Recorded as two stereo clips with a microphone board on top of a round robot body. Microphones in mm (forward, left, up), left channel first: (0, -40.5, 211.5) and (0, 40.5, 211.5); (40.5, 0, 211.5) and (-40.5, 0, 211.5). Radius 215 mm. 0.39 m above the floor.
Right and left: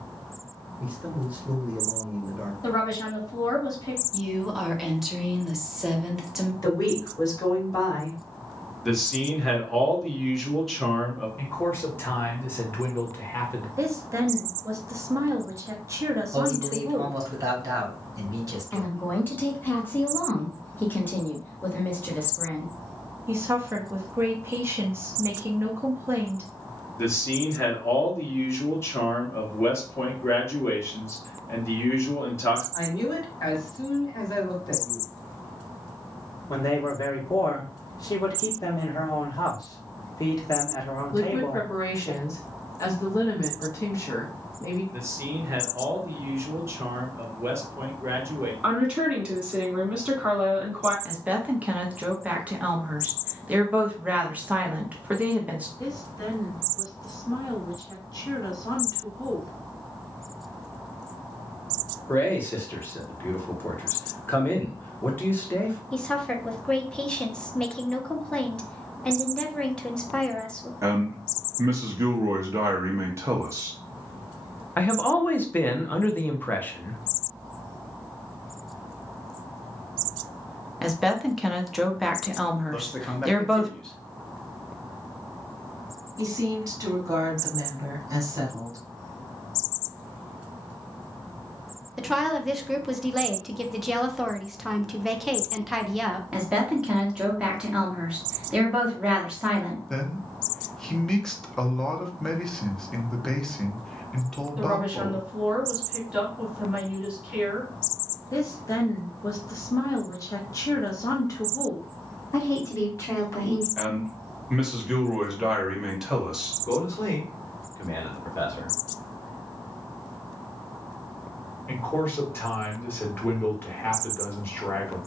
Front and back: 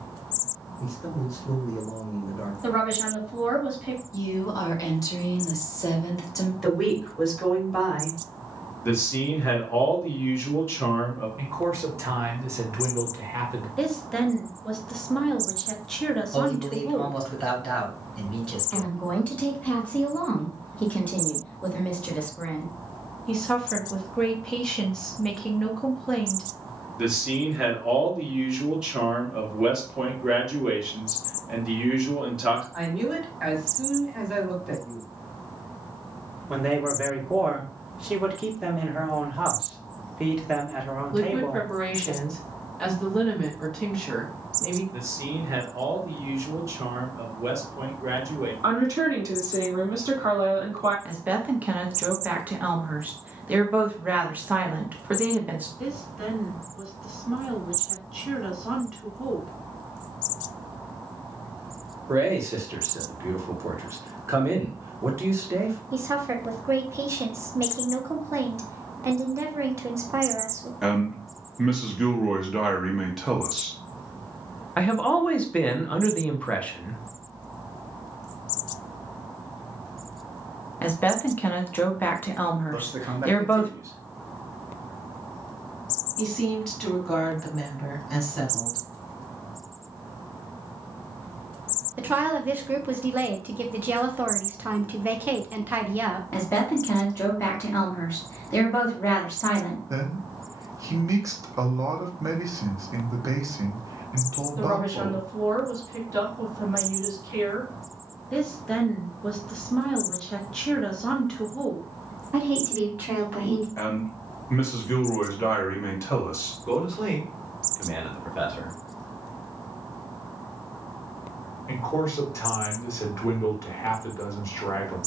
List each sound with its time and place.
0.8 s a man speaking: 25° left, 1.1 m
2.6 s a woman speaking: 110° right, 1.9 m
4.1 s a woman speaking: 5° left, 1.2 m
6.6 s a woman speaking: 95° right, 1.7 m
8.8 s a man speaking: 5° right, 1.3 m
11.4 s a man speaking: 140° right, 1.2 m
13.8 s a woman speaking: 80° left, 0.9 m
16.3 s a man speaking: 75° left, 1.9 m
18.7 s a woman speaking: 55° right, 1.1 m
23.3 s a woman speaking: 75° left, 0.9 m
27.0 s a man speaking: 105° right, 1.4 m
32.7 s a man speaking: 100° right, 1.7 m
36.5 s a man speaking: 100° right, 1.3 m
41.1 s a woman speaking: 80° right, 1.1 m
44.9 s a man speaking: 135° left, 1.2 m
48.6 s a woman speaking: 155° left, 1.9 m
51.0 s a woman speaking: 135° left, 1.0 m
55.8 s a woman speaking: 100° right, 1.9 m
62.1 s a man speaking: 145° right, 1.1 m
65.9 s a woman speaking: 165° right, 0.9 m
70.8 s a man speaking: 95° left, 0.8 m
74.8 s a man speaking: 55° right, 0.8 m
80.8 s a woman speaking: straight ahead, 0.8 m
82.7 s a man speaking: 170° right, 0.9 m
86.2 s a woman speaking: 80° left, 1.8 m
92.0 s a woman speaking: 170° left, 0.8 m
96.3 s a woman speaking: 15° left, 1.0 m
99.9 s a man speaking: 170° right, 0.9 m
104.6 s a woman speaking: 160° left, 1.9 m
108.3 s a woman speaking: 80° right, 1.0 m
112.3 s a woman speaking: 120° right, 1.7 m
113.8 s a man speaking: 10° left, 1.3 m
116.6 s a man speaking: 105° right, 1.7 m
121.7 s a man speaking: 40° right, 1.4 m